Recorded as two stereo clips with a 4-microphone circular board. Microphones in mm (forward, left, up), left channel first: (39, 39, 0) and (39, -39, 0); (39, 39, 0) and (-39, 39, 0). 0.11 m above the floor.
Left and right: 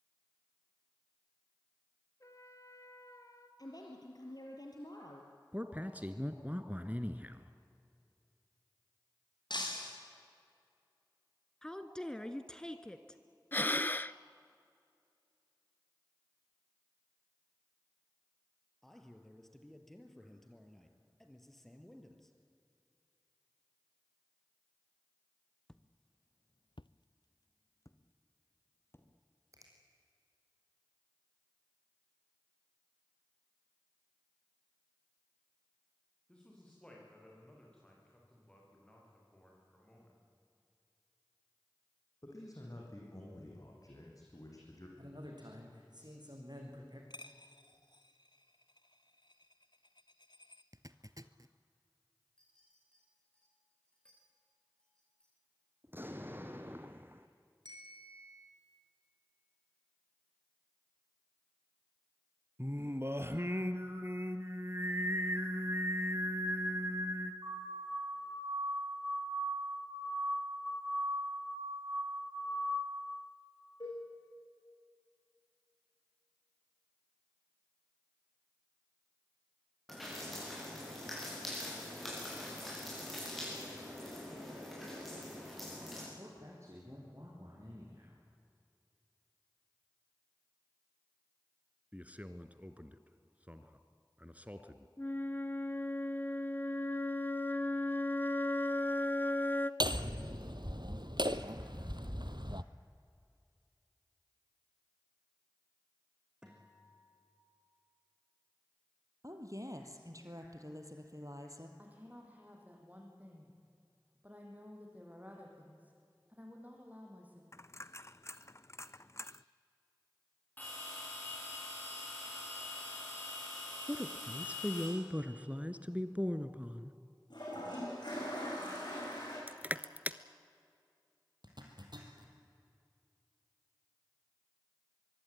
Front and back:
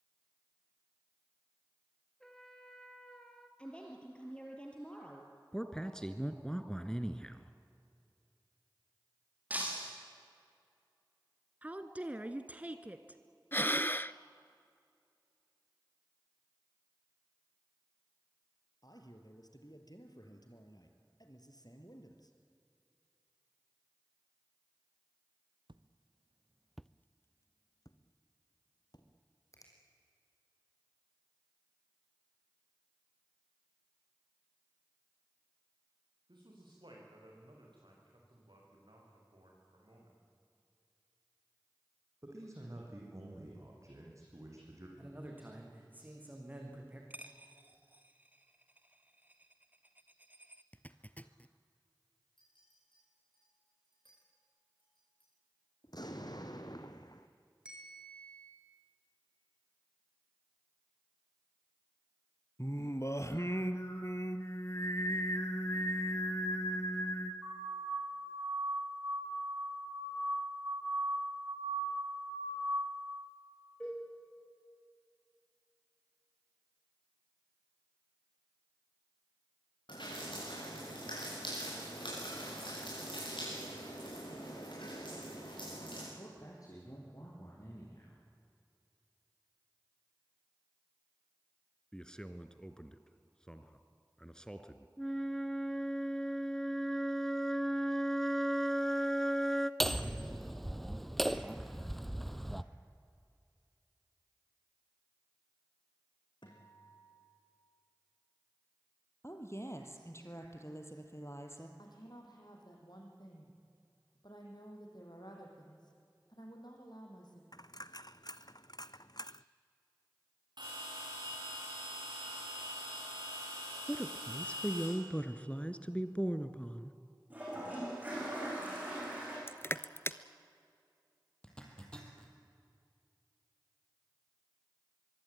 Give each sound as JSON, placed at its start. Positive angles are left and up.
{"t": 2.2, "sound": "a trumpet", "azimuth_deg": 80, "distance_m": 1.8}
{"t": 3.6, "sound": "a woman speaking", "azimuth_deg": 75, "distance_m": 3.0}
{"t": 5.5, "sound": "a man speaking", "azimuth_deg": -65, "distance_m": 1.1}
{"t": 9.5, "sound": "breaking glass", "azimuth_deg": 110, "distance_m": 6.5}
{"t": 11.6, "sound": "a woman speaking", "azimuth_deg": 155, "distance_m": 1.1}
{"t": 13.5, "sound": "breathing", "azimuth_deg": 45, "distance_m": 0.5}
{"t": 18.8, "sound": "a man speaking", "azimuth_deg": 5, "distance_m": 3.0}
{"t": 25.7, "sound": "footsteps", "azimuth_deg": 170, "distance_m": 1.3}
{"t": 29.5, "sound": "a finger snap", "azimuth_deg": -45, "distance_m": 4.5}
{"t": 36.3, "sound": "a man speaking", "azimuth_deg": 165, "distance_m": 9.5}
{"t": 42.2, "sound": "a man speaking", "azimuth_deg": 130, "distance_m": 5.5}
{"t": 45.0, "sound": "a man speaking", "azimuth_deg": -115, "distance_m": 6.0}
{"t": 47.1, "sound": "a dropped coin", "azimuth_deg": 110, "distance_m": 1.0}
{"t": 50.7, "sound": "a zipper", "azimuth_deg": -65, "distance_m": 0.8}
{"t": 52.4, "sound": "a clink", "azimuth_deg": 10, "distance_m": 9.0}
{"t": 55.8, "sound": "an explosion", "azimuth_deg": -30, "distance_m": 1.6}
{"t": 57.6, "sound": "a bell", "azimuth_deg": -105, "distance_m": 3.5}
{"t": 62.6, "sound": "singing", "azimuth_deg": -40, "distance_m": 1.3}
{"t": 67.4, "sound": "a siren", "azimuth_deg": -135, "distance_m": 3.0}
{"t": 73.8, "sound": "a cowbell", "azimuth_deg": 75, "distance_m": 10.0}
{"t": 79.9, "sound": "dripping", "azimuth_deg": 0, "distance_m": 8.5}
{"t": 86.2, "sound": "a man speaking", "azimuth_deg": -40, "distance_m": 5.0}
{"t": 91.9, "sound": "a man speaking", "azimuth_deg": -60, "distance_m": 1.2}
{"t": 95.0, "sound": "a flute", "azimuth_deg": 75, "distance_m": 0.8}
{"t": 99.8, "sound": "hammering", "azimuth_deg": -90, "distance_m": 0.9}
{"t": 106.4, "sound": "a guitar", "azimuth_deg": -10, "distance_m": 4.5}
{"t": 109.2, "sound": "a woman speaking", "azimuth_deg": -50, "distance_m": 2.5}
{"t": 111.8, "sound": "a woman speaking", "azimuth_deg": -20, "distance_m": 6.0}
{"t": 117.5, "sound": "a dropped coin", "azimuth_deg": 35, "distance_m": 0.6}
{"t": 120.6, "sound": "a bell", "azimuth_deg": 155, "distance_m": 7.0}
{"t": 123.9, "sound": "a woman speaking", "azimuth_deg": -50, "distance_m": 1.1}
{"t": 127.3, "sound": "a toilet flushing", "azimuth_deg": 110, "distance_m": 9.0}
{"t": 129.5, "sound": "crushing", "azimuth_deg": -35, "distance_m": 0.7}
{"t": 131.4, "sound": "a zipper", "azimuth_deg": -80, "distance_m": 4.0}